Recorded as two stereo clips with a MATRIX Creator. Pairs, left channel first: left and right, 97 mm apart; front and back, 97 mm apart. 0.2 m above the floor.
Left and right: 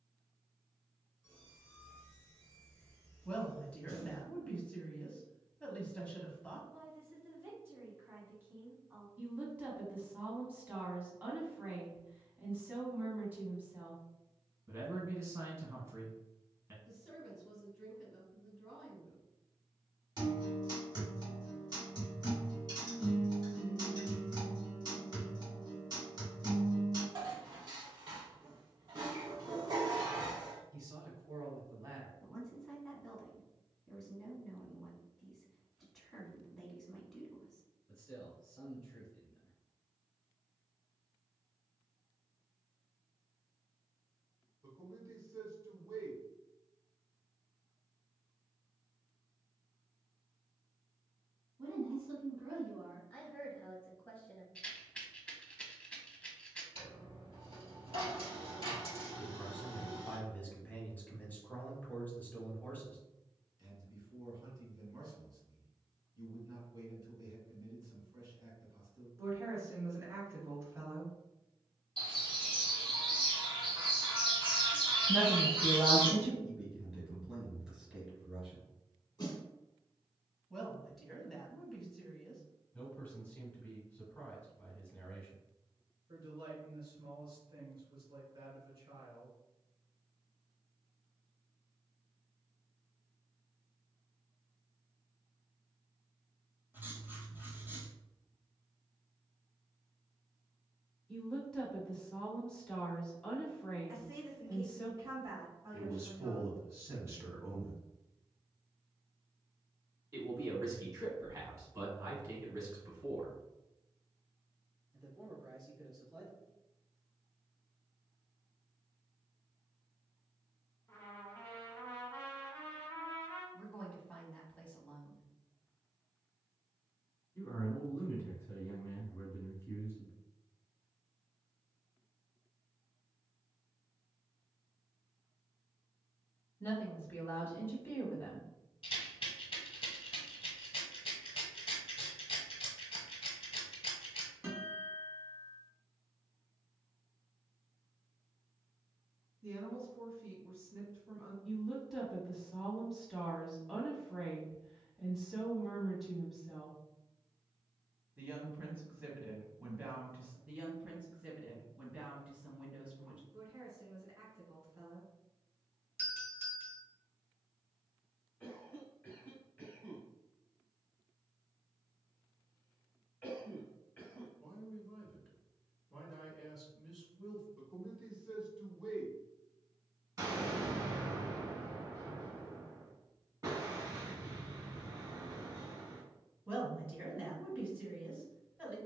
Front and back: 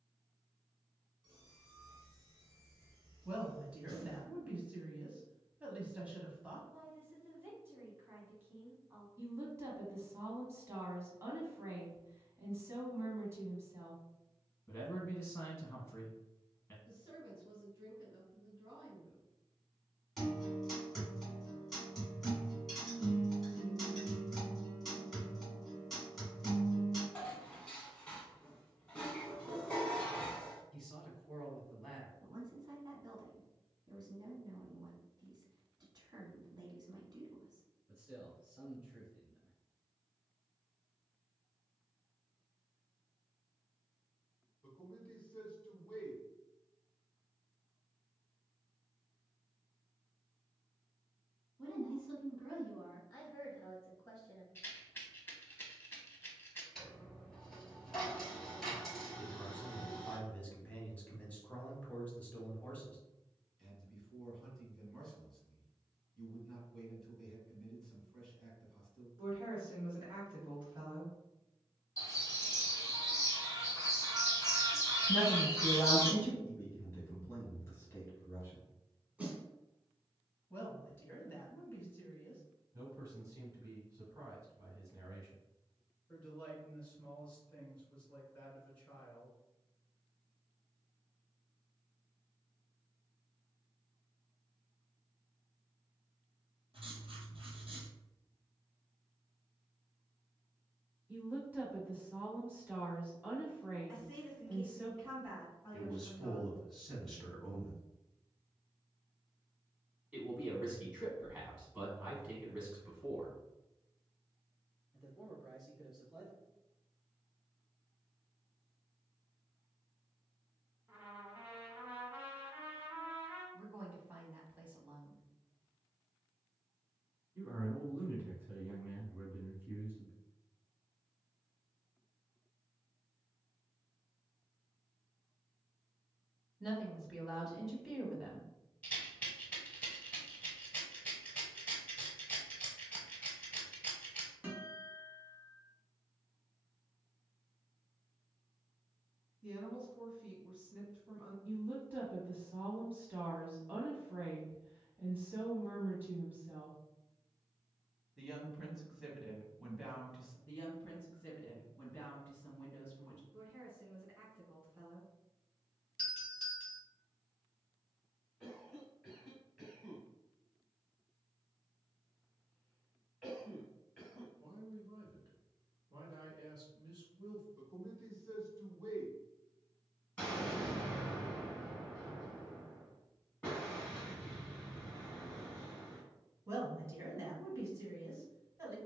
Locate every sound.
1.2 s a squeak: 150° left, 1.4 m
3.2 s a woman speaking: 135° left, 1.0 m
6.7 s a woman speaking: 135° right, 1.3 m
9.2 s a woman speaking: 150° right, 1.1 m
14.7 s a man speaking: 55° right, 1.7 m
16.9 s a woman speaking: 165° left, 1.7 m
20.2 s a guitar: 90° right, 1.9 m
27.1 s dishes clattering: 75° right, 1.1 m
30.7 s a man speaking: 85° right, 1.2 m
32.2 s a woman speaking: 175° left, 1.4 m
37.9 s a man speaking: 145° left, 1.6 m
44.6 s a man speaking: 65° right, 1.2 m
51.6 s a woman speaking: 100° right, 1.3 m
53.1 s a woman speaking: 30° left, 1.2 m
54.5 s a rattle: 25° left, 0.7 m
56.8 s a dropped coin: 85° right, 1.6 m
59.2 s a man speaking: 50° left, 1.1 m
63.6 s a man speaking: 85° right, 1.7 m
69.2 s a woman speaking: 130° right, 1.3 m
72.0 s a bird: 60° right, 1.7 m
75.1 s a woman speaking: 55° right, 1.6 m
76.4 s a man speaking: 15° right, 1.6 m
79.2 s a snare drum: 110° left, 1.0 m
80.5 s a woman speaking: 5° left, 1.1 m
82.7 s a man speaking: 155° left, 1.9 m
86.1 s a man speaking: 75° right, 2.0 m
96.7 s writing: 160° right, 1.0 m
101.1 s a woman speaking: 160° left, 1.5 m
103.9 s a woman speaking: 70° right, 2.0 m
105.7 s a man speaking: 85° right, 1.5 m
110.1 s a man speaking: 110° right, 1.9 m
114.9 s a man speaking: 95° right, 1.7 m
120.9 s a trumpet: 125° left, 1.1 m
123.5 s a woman speaking: 140° left, 1.0 m
127.3 s a man speaking: 130° left, 1.6 m
136.6 s a woman speaking: 100° left, 1.0 m
138.8 s a rattle: 75° left, 1.0 m
144.4 s a guitar: 125° right, 1.1 m
149.4 s a woman speaking: 115° right, 1.1 m
151.4 s a woman speaking: 175° right, 1.0 m
158.2 s a woman speaking: 95° right, 1.0 m
160.5 s a woman speaking: 30° right, 1.7 m
163.3 s a woman speaking: 115° right, 2.0 m
166.0 s a doorbell: 65° right, 1.7 m
168.4 s a cough: 85° left, 1.6 m
174.4 s a man speaking: 175° left, 1.4 m
177.6 s a man speaking: 165° right, 1.4 m
180.2 s an explosion: 70° right, 1.9 m
186.5 s a woman speaking: 150° right, 1.5 m